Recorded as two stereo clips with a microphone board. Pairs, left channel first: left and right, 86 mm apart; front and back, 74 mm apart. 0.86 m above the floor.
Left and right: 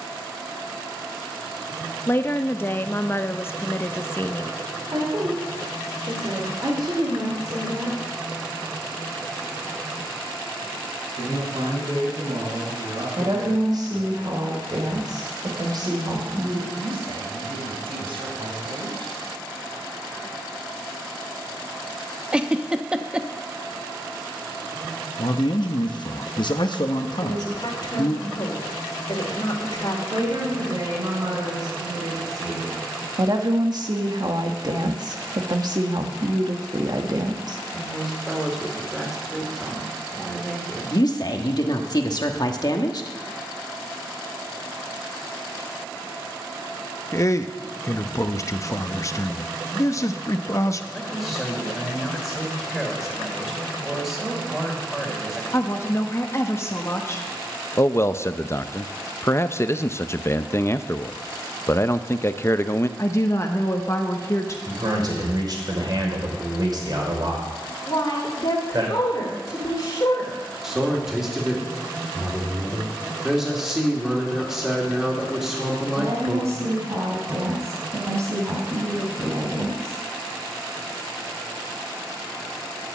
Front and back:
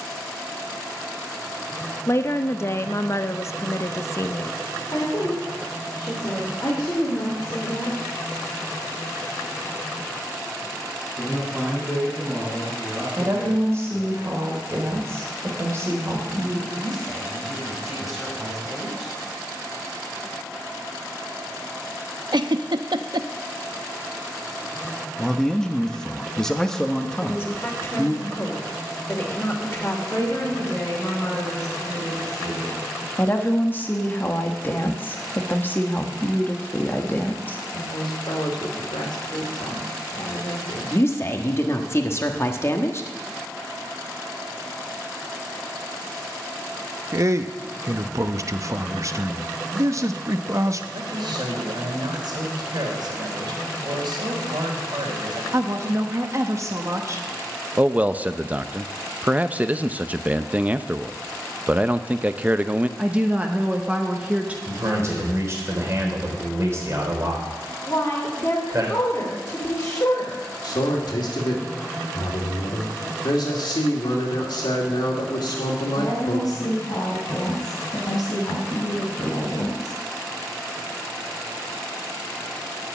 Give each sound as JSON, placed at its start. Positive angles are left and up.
{"t": 2.1, "sound": "a woman speaking", "azimuth_deg": 35, "distance_m": 0.5}
{"t": 4.9, "sound": "a woman speaking", "azimuth_deg": -45, "distance_m": 3.0}
{"t": 11.2, "sound": "a man speaking", "azimuth_deg": -100, "distance_m": 5.5}
{"t": 13.2, "sound": "a woman speaking", "azimuth_deg": -125, "distance_m": 4.0}
{"t": 16.7, "sound": "a woman speaking", "azimuth_deg": -90, "distance_m": 4.5}
{"t": 22.3, "sound": "a giggle", "azimuth_deg": -170, "distance_m": 0.6}
{"t": 25.2, "sound": "a man speaking", "azimuth_deg": 80, "distance_m": 0.9}
{"t": 27.2, "sound": "a woman speaking", "azimuth_deg": 55, "distance_m": 3.0}
{"t": 30.1, "sound": "a woman speaking", "azimuth_deg": -50, "distance_m": 6.5}
{"t": 33.2, "sound": "a woman speaking", "azimuth_deg": -60, "distance_m": 1.4}
{"t": 37.7, "sound": "a woman speaking", "azimuth_deg": -10, "distance_m": 2.5}
{"t": 40.9, "sound": "a woman speaking", "azimuth_deg": 50, "distance_m": 1.2}
{"t": 47.1, "sound": "a man speaking", "azimuth_deg": 140, "distance_m": 0.7}
{"t": 50.9, "sound": "a man speaking", "azimuth_deg": 180, "distance_m": 3.5}
{"t": 55.5, "sound": "a woman speaking", "azimuth_deg": 140, "distance_m": 1.3}
{"t": 57.8, "sound": "a man speaking", "azimuth_deg": 125, "distance_m": 0.5}
{"t": 63.0, "sound": "a woman speaking", "azimuth_deg": 120, "distance_m": 1.0}
{"t": 64.7, "sound": "a man speaking", "azimuth_deg": -130, "distance_m": 3.5}
{"t": 67.9, "sound": "a woman speaking", "azimuth_deg": 45, "distance_m": 3.0}
{"t": 70.6, "sound": "a man speaking", "azimuth_deg": -5, "distance_m": 2.5}
{"t": 76.0, "sound": "a woman speaking", "azimuth_deg": -35, "distance_m": 5.5}